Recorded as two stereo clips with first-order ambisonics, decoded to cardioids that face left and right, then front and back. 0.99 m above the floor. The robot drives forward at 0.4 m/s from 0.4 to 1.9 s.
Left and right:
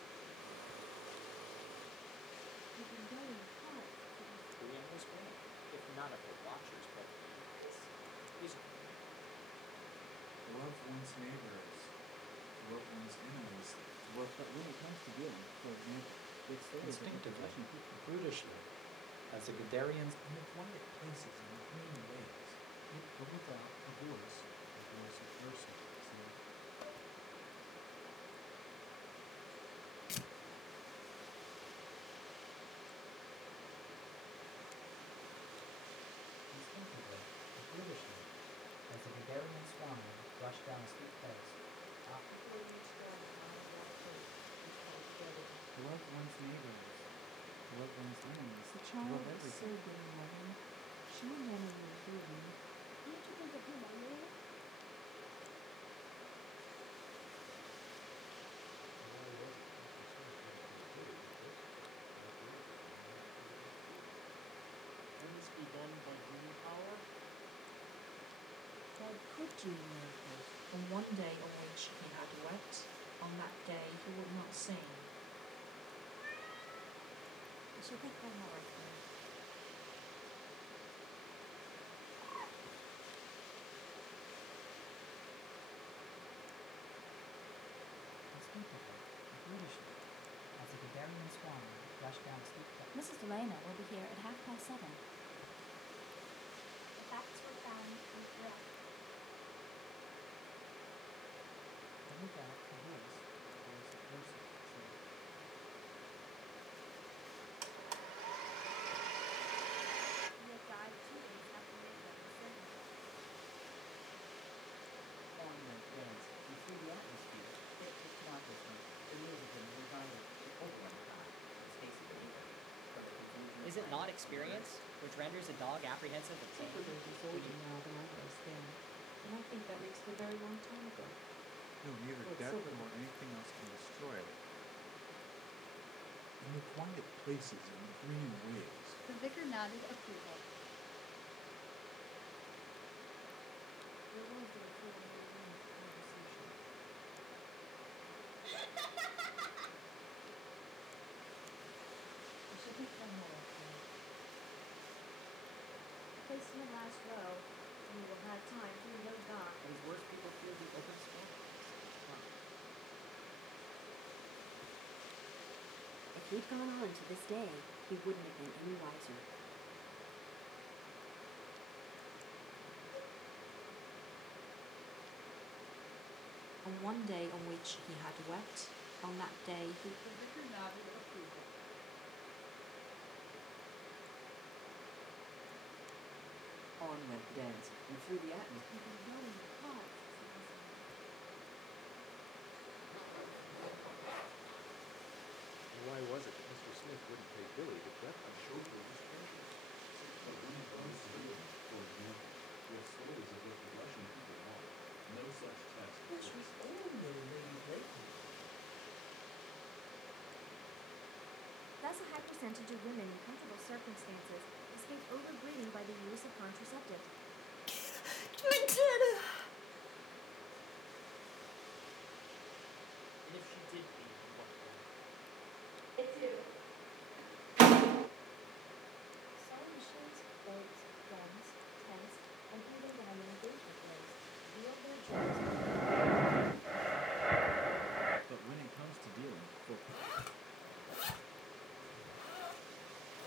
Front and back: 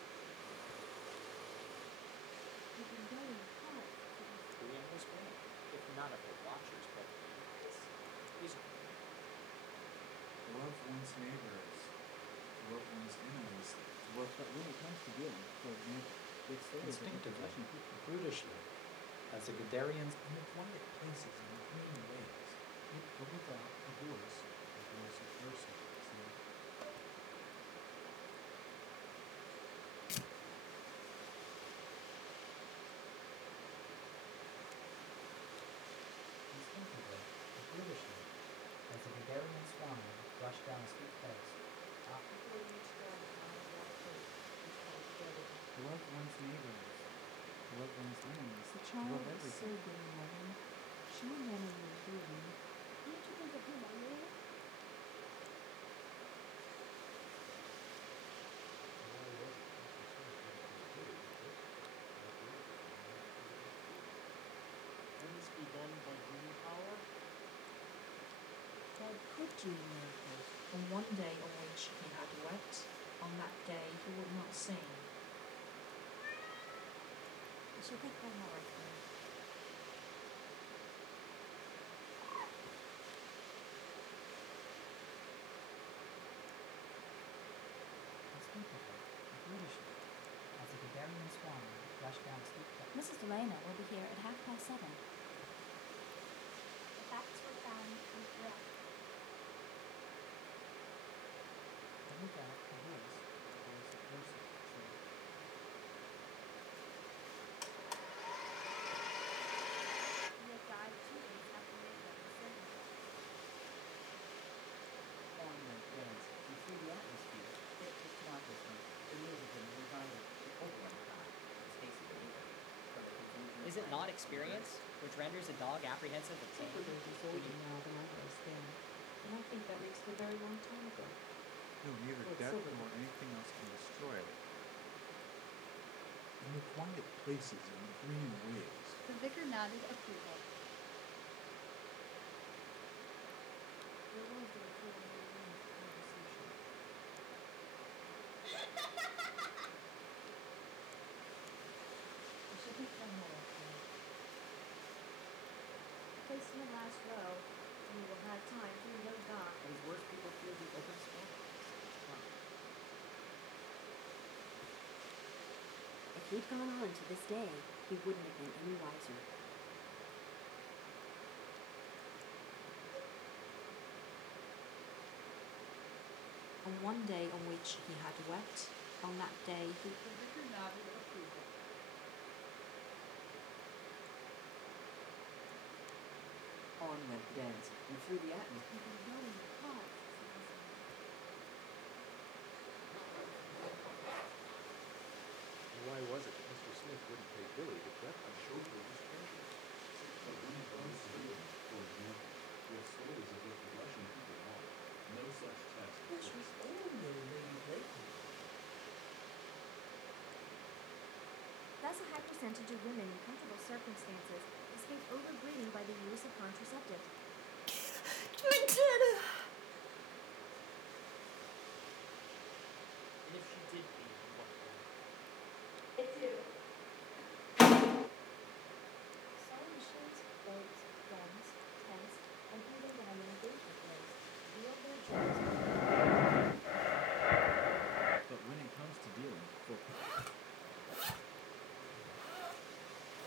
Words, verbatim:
You've been going hard for this. William was one, if none of the watchers, but this is love one's neighbors, love one's enemies. But when it comes to giving, for example, it's instinctively, brutishly, as the Gedarians in the quiet places and the clean ways, it but without a voice, a voice of mercy. Instinctively, brutishly, as the Gedarian swine rushed down a steep place, before you reach down on the rock face, which comes together. Love one's neighbors. Love one's enemies. The child is so good and loving. She will never be hurting. Don't you think of him, I know? Can this be done by human power? God could do miracles. On one day on which he had wept, on that day he would not sing. So think how hard then. Instinctively, brutishly, as the Gedarian swan rushed down steep cliffs. Missus Delano will be here at half past seven. The facts were found incorrect. Without a voice, a voice of mercy, so. He had died two days after midnight was sentenced. On the beds, you see the atmosphere. It was not different. The music and the revival, the overall time, Stacy Benito. Is it not experience, which renders a dog apprehensive of pain? Super is older now than I was then, and I think that reached a very long time ago. No, neither death nor anything else can destroy it. In the quiet places and the green ways. The vicar nodded approval. There was therefore no room for conversation. I should think one more, please. Place in the last row, and you will have time to know God. Those worst people feel the open space. If he'd gone on to this day, he wouldn't have been any wiser. On one day on which he had wept, on that day he... The vicar nodded approval. On went the dance, and through the atmosphere. He was going hard. Why was it that Mister Smith wouldn't pay Billy to prep on shoulder of his treasure? For example, we have stories of what the Russian people want. No such test. This was only Lady Blakely. Thus a high percentage of women in comfortable circumstances escape overbreeding by the use of contraceptives. Clinton! And if she did bleed, what then? I do. Sewing machines, boats, guns, tents, and even diamond engagement rings wield their germs. But when it comes to dealing for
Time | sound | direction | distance
2.8 | a woman speaking | 160° right | 1.5 m
4.6 | a man speaking | 150° left | 1.1 m
7.6 | a cowbell | 170° left | 4.5 m
10.5 | a man speaking | 160° right | 2.0 m
14.4 | a man speaking | 70° right | 0.7 m
16.8 | a man speaking | 55° right | 1.0 m
20.2 | a man speaking | 20° right | 1.2 m
23.2 | a man speaking | 100° left | 1.0 m
26.8 | dishes clattering | 120° left | 0.7 m
30.1 | tearing paper | 35° left | 0.6 m
36.5 | a man speaking | 165° left | 4.5 m
42.3 | a woman speaking | 150° left | 3.5 m
45.8 | a man speaking | 115° right | 0.6 m
48.7 | a woman speaking | 100° right | 0.9 m
53.0 | a woman speaking | 175° left | 2 m
59.0 | a man speaking | 135° left | 4 m
65.2 | a man speaking | 110° right | 1.5 m
69.0 | a woman speaking | 30° right | 0.6 m
70.7 | a woman speaking | 80° right | 1.3 m
76.2 | a cat meowing | 5° right | 0.6 m
77.8 | a woman speaking | 155° right | 1.1 m
82.2 | a bird | 170° right | 0.7 m
88.3 | a man speaking | 65° left | 0.8 m
92.9 | a woman speaking | 5° left | 0.8 m
97.0 | a woman speaking | 150° left | 4.5 m
102.1 | a man speaking | 20° left | 0.8 m
107.6 | a blender | 70° right | 1.2 m
110.4 | a woman speaking | 140° right | 1.1 m
115.4 | a woman speaking | 145° left | 3 m
120.6 | a man speaking | 150° left | 5 m
123.6 | a man speaking | 45° right | 0.6 m
126.5 | a woman speaking | 25° right | 1.1 m
131.8 | a man speaking | 165° right | 0.6 m
136.4 | a man speaking | 120° right | 1.1 m
139.1 | a woman speaking | 160° left | 0.9 m
144.1 | a woman speaking | 135° left | 3.5 m
148.4 | laughter | 125° right | 0.8 m
152.5 | a woman speaking | 140° left | 2.5 m
156.3 | a woman speaking | 160° left | 1.1 m
159.6 | a man speaking | 90° right | 1.3 m
166.2 | a woman speaking | 120° right | 1.1 m
172.9 | a cowbell | 145° left | 5 m
176.7 | a woman speaking | 5° right | 0.8 m
180.0 | a woman speaking | straight behind | 3 m
186.8 | a woman speaking | 140° right | 2 m
188.7 | a woman speaking | 150° right | 2 m
192.9 | a zipper | 140° left | 5 m
195.7 | a man speaking | 115° left | 0.6 m
198.2 | a man speaking | 160° left | 5.5 m
200.2 | a man speaking | straight behind | 3 m
206.1 | a woman speaking | 145° left | 3 m
211.8 | a woman speaking | 140° right | 1.2 m
217.7 | a sneeze | 155° left | 0.6 m
223.2 | a man speaking | 175° left | 3 m
226.0 | a door slam | 80° right | 0.8 m
229.4 | a woman speaking | 160° left | 4 m
235.1 | breathing | 10° right | 1.0 m
238.3 | a man speaking | 120° right | 0.6 m
239.9 | a zipper | 130° left | 1.5 m